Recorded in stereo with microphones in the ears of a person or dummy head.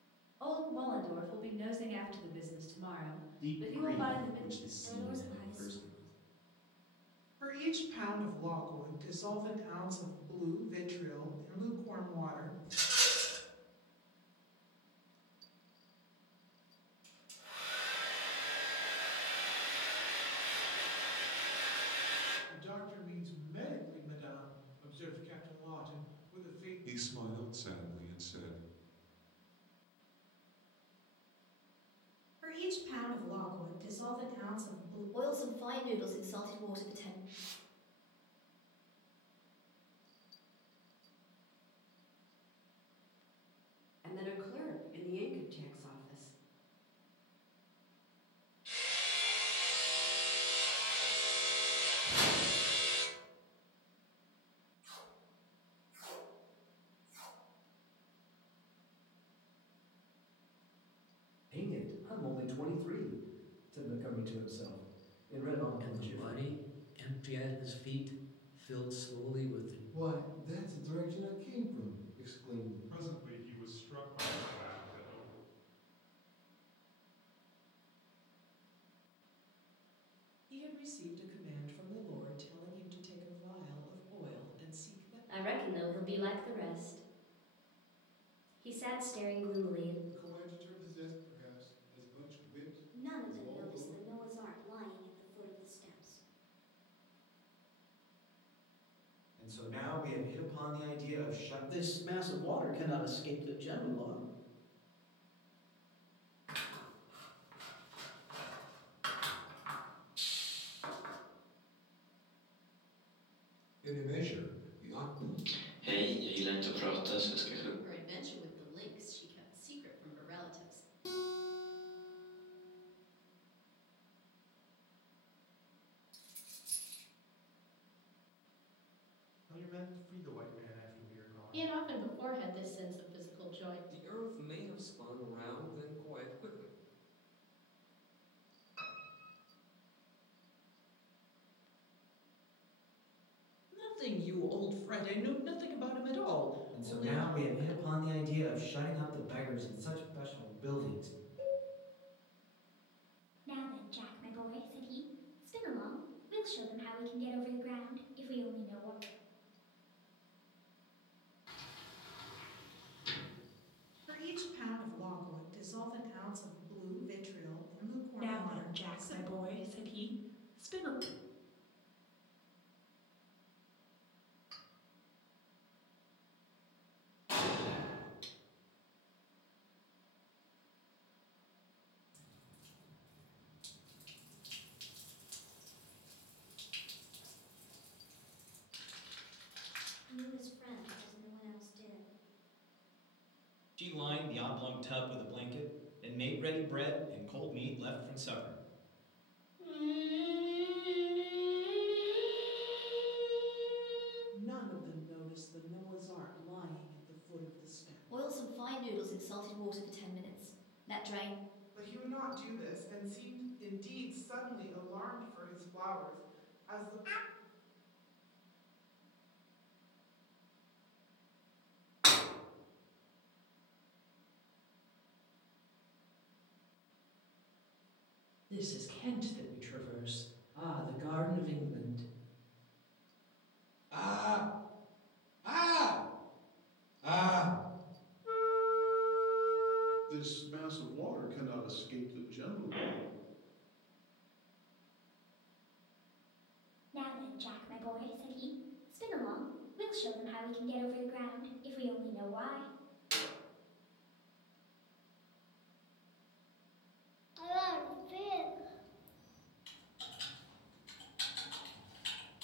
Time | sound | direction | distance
0.4 | a woman speaking | 15° right (ahead or behind) | 1.1 m
3.4 | a man speaking | 15° right (ahead or behind) | 1.1 m
4.8 | a woman speaking | 60° right (ahead or behind) | 1.3 m
7.4 | a woman speaking | 55° right (ahead or behind) | 1.6 m
12.6 | a rattle | 60° right (ahead or behind) | 1.1 m
17.0 | a hair dryer | 45° right (ahead or behind) | 1.4 m
22.5 | a woman speaking | 50° right (ahead or behind) | 1.8 m
26.9 | a man speaking | 75° right (ahead or behind) | 0.6 m
32.4 | a woman speaking | 70° right (ahead or behind) | 1.3 m
35.1 | a woman speaking | 10° left (ahead or behind) | 0.8 m
37.3 | a whoosh | 50° right (ahead or behind) | 0.7 m
44.0 | a woman speaking | 5° right (ahead or behind) | 0.6 m
48.6 | hammering | 10° left (ahead or behind) | 0.9 m
52.0 | a whoosh | 20° right (ahead or behind) | 1.3 m
54.8 | tape being pulled | 30° right (ahead or behind) | 1.3 m
61.5 | a man speaking | 20° right (ahead or behind) | 1.9 m
65.8 | a man speaking | 60° left (ahead or behind) | 0.6 m
69.9 | a man speaking | 30° right (ahead or behind) | 1.0 m
72.9 | a man speaking | 75° right (ahead or behind) | 1.0 m
74.2 | a gunshot | 45° right (ahead or behind) | 2.0 m
80.5 | a woman speaking | 30° right (ahead or behind) | 0.6 m
85.3 | a woman speaking | 40° right (ahead or behind) | 1.1 m
90.1 | a man speaking | 65° right (ahead or behind) | 1.4 m
92.9 | a woman speaking | 50° right (ahead or behind) | 1.9 m
99.4 | a man speaking | 15° right (ahead or behind) | 1.7 m
101.7 | a man speaking | 30° left (ahead or behind) | 0.7 m
106.5 | scissors | 40° right (ahead or behind) | 0.7 m
110.2 | a hiss | 35° right (ahead or behind) | 1.7 m
113.8 | a man speaking | 60° right (ahead or behind) | 1.6 m
115.2 | singing | 35° right (ahead or behind) | 1.6 m
117.8 | a woman speaking | 70° right (ahead or behind) | 1.1 m
121.0 | a guitar | 20° left (ahead or behind) | 0.5 m
126.1 | a dropped coin | 15° right (ahead or behind) | 1.5 m
129.5 | a man speaking | 5° right (ahead or behind) | 1.4 m
131.5 | a woman speaking | 30° right (ahead or behind) | 1.1 m
133.9 | a man speaking | 45° right (ahead or behind) | 1.5 m
138.8 | a piano | 45° right (ahead or behind) | 1.2 m
143.7 | a woman speaking | 60° left (ahead or behind) | 0.6 m
146.7 | a man speaking | 55° right (ahead or behind) | 1.1 m
151.4 | a cowbell | 20° right (ahead or behind) | 1.9 m
153.5 | a woman speaking | 45° right (ahead or behind) | 1.1 m
159.0 | a finger snap | 45° right (ahead or behind) | 1.3 m
161.5 | a sliding door | 20° left (ahead or behind) | 0.5 m
164.1 | a woman speaking | 40° right (ahead or behind) | 0.7 m
168.2 | a woman speaking | 5° right (ahead or behind) | 0.7 m
171.0 | a clink | 15° right (ahead or behind) | 0.9 m
177.3 | an explosion | 20° left (ahead or behind) | 1.1 m
182.1 | dripping | 20° right (ahead or behind) | 0.7 m
188.7 | crumpling | 10° right (ahead or behind) | 0.9 m
190.1 | a woman speaking | 30° right (ahead or behind) | 1.9 m
193.8 | a man speaking | 40° right (ahead or behind) | 0.6 m
199.6 | singing | 35° left (ahead or behind) | 0.8 m
204.3 | a woman speaking | 10° left (ahead or behind) | 0.5 m
208.1 | a woman speaking | 30° left (ahead or behind) | 0.8 m
211.8 | a woman speaking | 30° right (ahead or behind) | 1.2 m
217.1 | a child speaking | 80° left | 0.6 m
222.0 | breaking glass | 20° right (ahead or behind) | 1.0 m
228.5 | a woman speaking | 50° right (ahead or behind) | 1.0 m
233.9 | a scream | 45° right (ahead or behind) | 1.5 m
238.2 | a flute | 10° left (ahead or behind) | 1.0 m
240.1 | a man speaking | 50° right (ahead or behind) | 1.1 m
242.7 | a pop | 15° right (ahead or behind) | 1.1 m
246.9 | a woman speaking | 20° right (ahead or behind) | 1.7 m
253.1 | a clap | 65° right (ahead or behind) | 1.4 m
257.4 | a child speaking | centre (ahead or behind) | 0.6 m
259.7 | typing on a keyboard | 40° left (ahead or behind) | 1.0 m